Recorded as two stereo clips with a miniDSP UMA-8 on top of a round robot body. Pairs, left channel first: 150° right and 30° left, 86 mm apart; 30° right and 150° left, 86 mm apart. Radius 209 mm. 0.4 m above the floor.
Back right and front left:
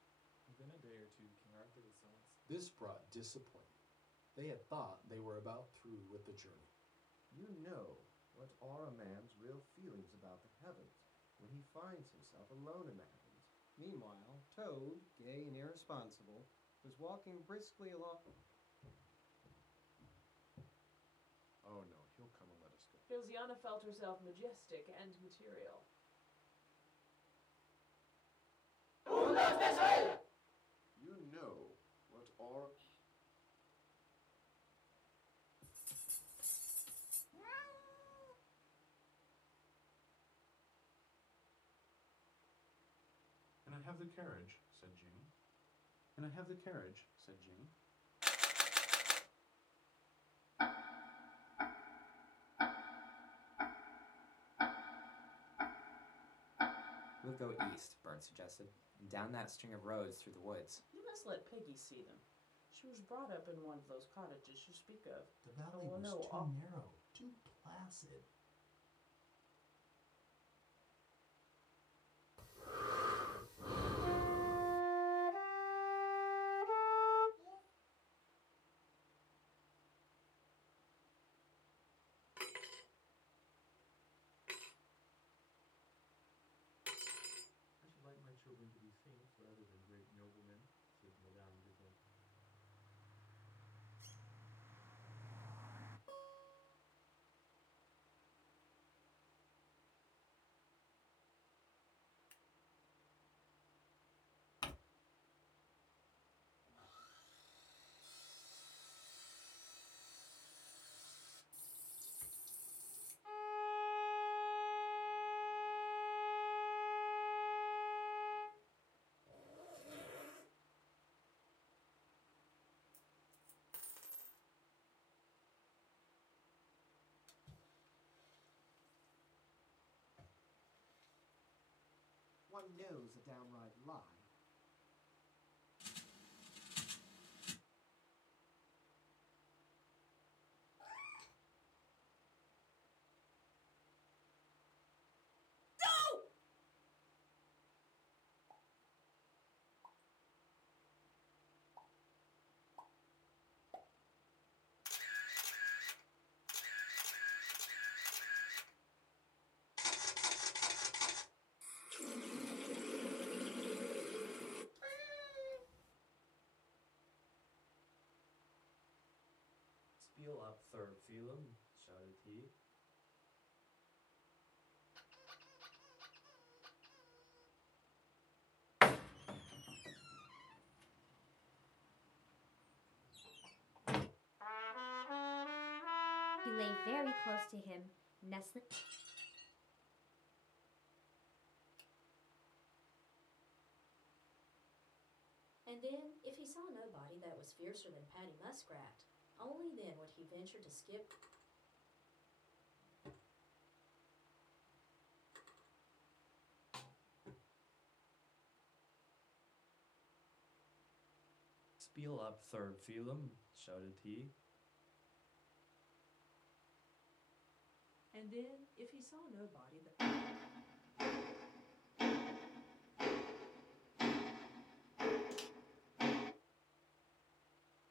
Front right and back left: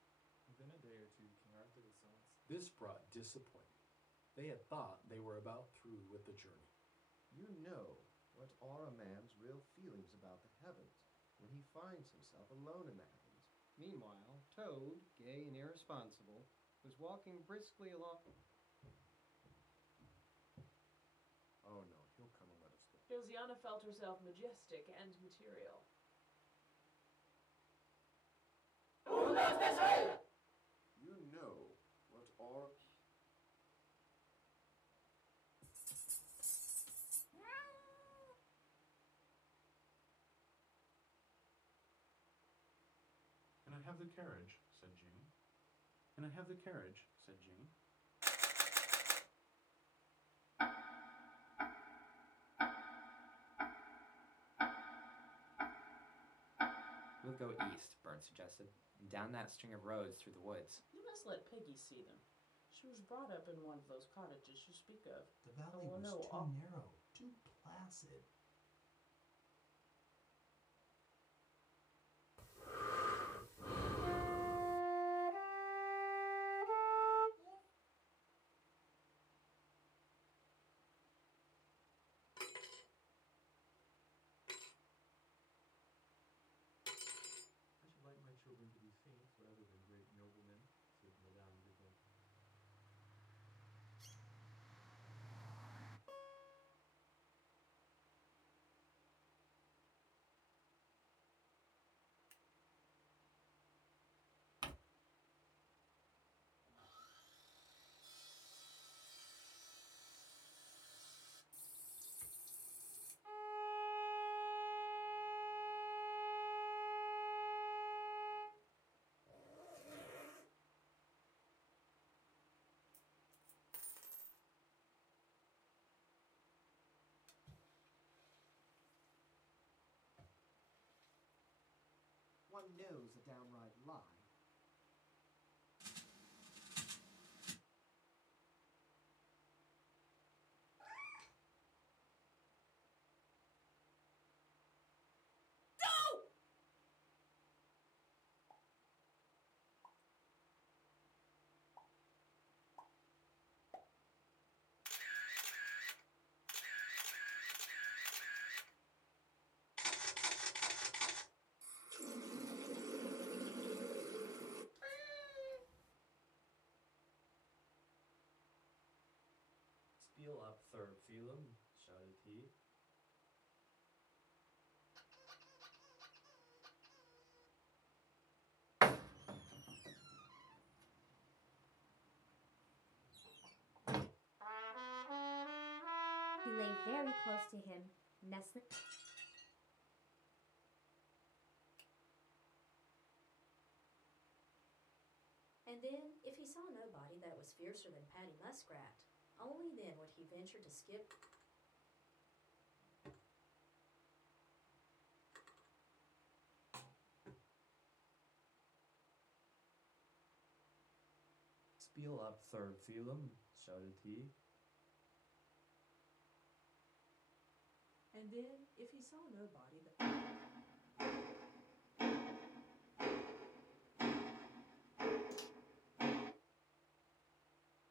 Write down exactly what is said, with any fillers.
Within a day or two, King Arthur was silenced. This brought disappointment. They had thought they were about through with the journey. You know what are a man's real feelings about the heavens when he finds himself alone in the heavens. Meanwhile, Toad, gay and irresponsible, was walking briskly along. Oh no, he'll come and let us go. Josiana felt herself majestic and material. You know what are... Can I have the carriage? Said Jing. Can I have the carriage? Said Jing. We'll go east, Bert suggested, and down that string of roads through the woods. You must let Peggy see them. She was brought up in one of those cottages you speak of. The valley oh, was no, too I'll... narrow, too placid. Like my children to be saints rather than great noblemen, said Madame de Fontaine. One knows a downright lie. No! Spiel up, third Phelim, shouted he. He lay very close to him, nestling. And then, if he saw nobody that was fiercer than Paddy Muskrat, only then would he venture to skip. Spiel up, third Phelim, shouted he. And then, if he saw nobody that...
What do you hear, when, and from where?
0.5 s a man speaking: 70° left, 1.3 m; by 2.4 s straight behind, 1.6 m
2.5 s a man speaking: 25° left, 1.2 m
7.3 s a man speaking: 45° left, 0.8 m
13.8 s a man speaking: 145° right, 0.8 m
18.2 s footsteps: 85° left, 1.1 m; by 20.7 s 165° right, 1.2 m
21.6 s a man speaking: 40° right, 0.8 m
23.1 s a woman speaking: 65° left, 1.7 m
29.1 s a shout: 80° right, 1.5 m
31.0 s a man speaking: 80° right, 1.0 m
32.8 s whispering: 100° left, 1.9 m
35.6 s a bell: 150° left, 1.3 m
37.3 s a cat meowing: 100° right, 0.6 m
43.7 s a man speaking: 80° left, 1.7 m
46.2 s a man speaking: 160° right, 1.0 m
48.2 s a camera shutter: 110° left, 0.7 m
50.6 s ticking: 105° right, 1.1 m
57.2 s a man speaking: 140° right, 0.9 m
60.9 s a woman speaking: 10° right, 1.2 m
65.4 s a man speaking: 10° left, 1.6 m
72.4 s breathing: 15° left, 1.5 m
74.0 s a flute: 160° right, 1.6 m
77.4 s a child speaking: 155° right, 1.1 m
82.4 s cutlery clinking: 40° right, 1.0 m
87.8 s a man speaking: 105° right, 1.7 m
92.0 s a bird: 55° left, 0.5 m
96.1 s a guitar: 110° right, 0.6 m
102.3 s scissors: 165° left, 1.3 m
104.6 s crumpling: 175° left, 1.7 m
106.7 s sawing: 165° left, 1.8 m
111.5 s a running tap: straight ahead, 1.3 m
113.2 s a violin: 100° left, 0.7 m
119.3 s a zipper: 20° left, 1.3 m
122.9 s a dropped coin: 90° left, 0.6 m
127.3 s a splash: 85° left, 1.8 m
132.5 s a man speaking: 90° right, 1.7 m
135.8 s a bird: 165° right, 0.8 m
140.8 s a cat meowing: 130° right, 0.5 m
145.8 s a shout: 10° left, 1.3 m
148.5 s a pop: 20° left, 0.7 m
154.8 s a camera shutter: 110° right, 0.8 m
161.6 s a running tap: 115° left, 0.6 m
164.8 s a cat meowing: 70° left, 1.1 m
170.0 s a man speaking: 85° left, 1.9 m
174.9 s a squeak: 100° left, 1.0 m
178.8 s a door slam: 120° left, 0.7 m
184.4 s a trumpet: 160° left, 1.0 m
186.4 s a woman speaking: 65° right, 0.9 m
188.7 s dishes clattering: 15° left, 1.5 m
191.8 s a finger snap: 15° left, 1.3 m
195.7 s a woman speaking: 15° left, 1.5 m
201.1 s a drawer: 65° left, 0.8 m
206.7 s a snare drum: 135° left, 0.7 m
211.8 s a man speaking: 120° left, 1.0 m
218.1 s a woman speaking: 105° left, 1.8 m
220.0 s ticking: 120° left, 1.1 m
225.3 s a microwave: 55° right, 0.7 m